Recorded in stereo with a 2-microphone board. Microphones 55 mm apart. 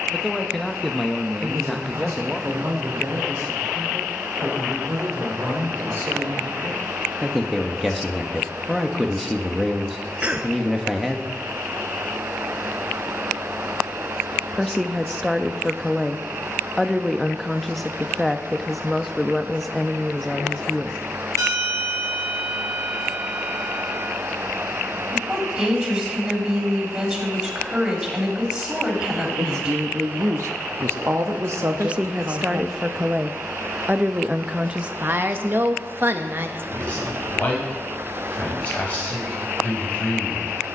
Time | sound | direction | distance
0.1 | a man speaking | 5° left (ahead or behind) | 0.8 m
1.4 | a man speaking | 50° right (ahead or behind) | 3 m
7.2 | a man speaking | centre (ahead or behind) | 1.3 m
10.2 | a cough | 25° right (ahead or behind) | 0.6 m
14.5 | a woman speaking | centre (ahead or behind) | 0.7 m
21.4 | a bell | 80° right | 5.5 m
25.1 | a woman speaking | 15° right (ahead or behind) | 3.5 m
29.4 | a woman speaking | 55° right (ahead or behind) | 0.8 m
31.8 | a woman speaking | 20° right (ahead or behind) | 0.5 m
35.0 | a woman speaking | 40° right (ahead or behind) | 0.9 m
36.7 | a man speaking | 25° left (ahead or behind) | 5 m